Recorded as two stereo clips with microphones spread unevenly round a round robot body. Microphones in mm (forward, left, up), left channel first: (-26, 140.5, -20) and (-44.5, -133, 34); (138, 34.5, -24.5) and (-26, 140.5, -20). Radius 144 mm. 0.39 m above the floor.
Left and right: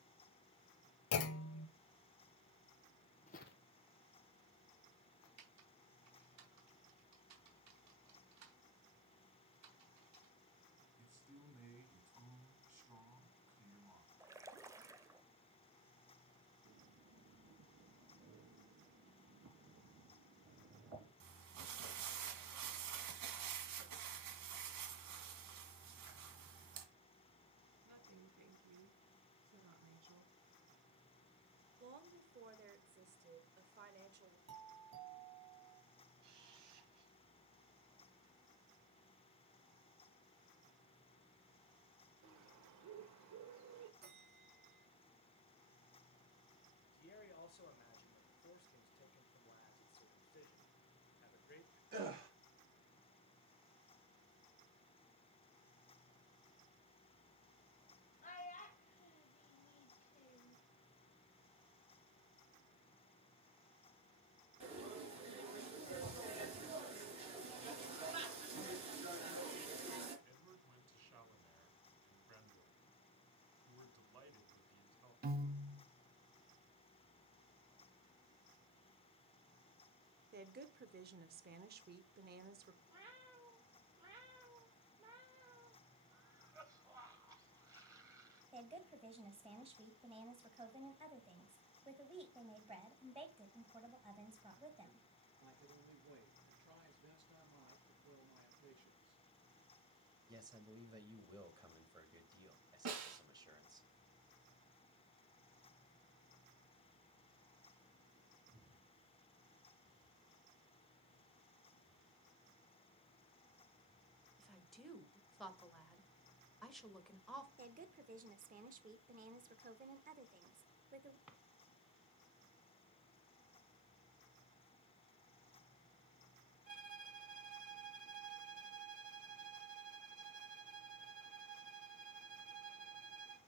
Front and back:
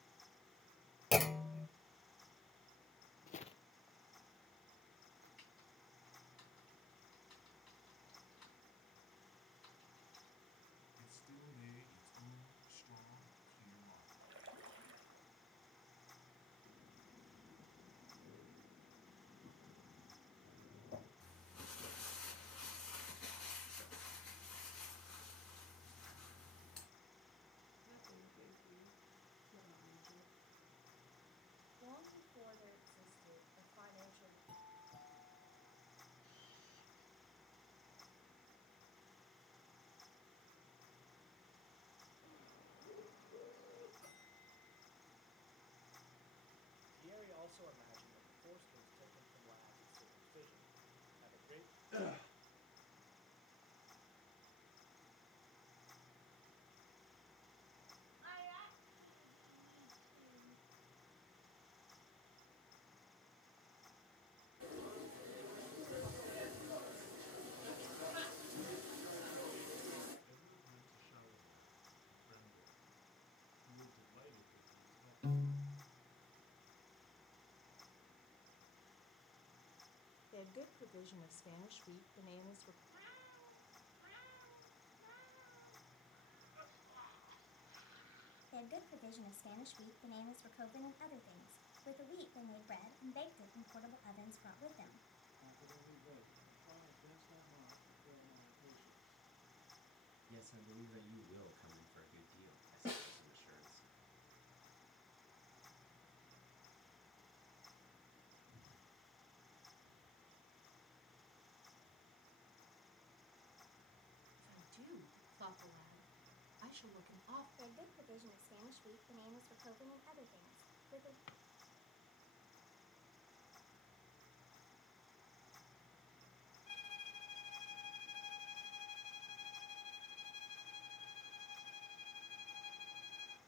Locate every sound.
1.1 s a clunk: 55° left, 0.6 m
3.3 s footsteps: 15° left, 0.8 m; by 5.3 s 115° left, 1.5 m
5.4 s typing on a keyboard: 125° right, 3 m
11.0 s a man speaking: straight ahead, 2 m
14.2 s a splash: straight behind, 0.7 m
16.6 s breathing: 140° right, 6 m
21.2 s crumpling: 120° right, 2 m
27.9 s a woman speaking: 115° right, 5.5 m
31.8 s a woman speaking: 145° right, 1.5 m
34.5 s a doorbell: 125° right, 4 m
36.2 s a camera shutter: 115° right, 5 m
42.2 s a bird: 85° right, 1.3 m
44.0 s a bell: 150° right, 5.5 m
46.8 s a man speaking: 105° left, 1.3 m
51.9 s a gasp: 150° right, 5 m
58.2 s a child speaking: 145° left, 0.9 m
64.6 s frying: 165° right, 4 m
70.2 s a man speaking: 100° right, 2.5 m
75.2 s a piano: 155° right, 1.0 m
80.3 s a woman speaking: 50° right, 0.8 m
82.9 s a cat meowing: 165° right, 4 m
86.1 s a cough: 175° right, 2.5 m
88.5 s a woman speaking: 10° right, 1.9 m
95.4 s a man speaking: 145° right, 5.5 m
100.3 s a man speaking: 175° right, 1.7 m
102.8 s a snare drum: 130° right, 4 m
108.5 s breathing: straight behind, 1.1 m
114.4 s a woman speaking: 165° left, 1.5 m
117.6 s a woman speaking: 150° right, 0.9 m
121.3 s a drawer: 5° right, 1.0 m
126.7 s a violin: 35° right, 1.2 m